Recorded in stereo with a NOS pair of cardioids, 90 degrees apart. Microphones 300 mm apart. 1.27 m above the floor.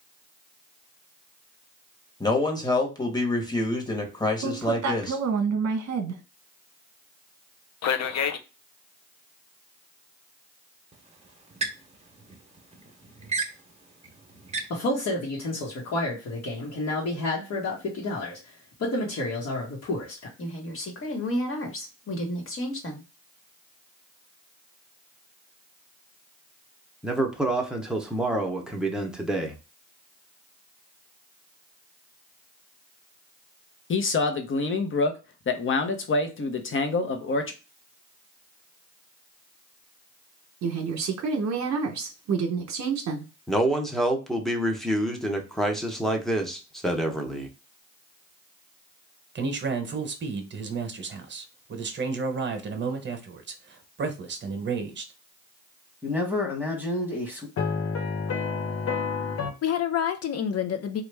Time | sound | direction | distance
2.2 | a man speaking | 15° left | 1.2 m
4.4 | a woman speaking | 60° right | 1.1 m
7.8 | a man speaking | 65° left | 0.6 m
10.9 | a squeak | 20° right | 0.9 m
14.7 | a man speaking | 55° left | 1.2 m
20.4 | a woman speaking | 45° left | 1.4 m
27.0 | a man speaking | 5° right | 0.9 m
33.9 | a man speaking | 40° left | 0.9 m
40.6 | a woman speaking | 65° right | 0.9 m
43.5 | a man speaking | straight ahead | 0.9 m
49.4 | a man speaking | 35° right | 1.0 m
56.0 | a man speaking | 5° left | 1.2 m
57.6 | a piano | 50° left | 0.8 m
59.6 | a woman speaking | 55° left | 0.7 m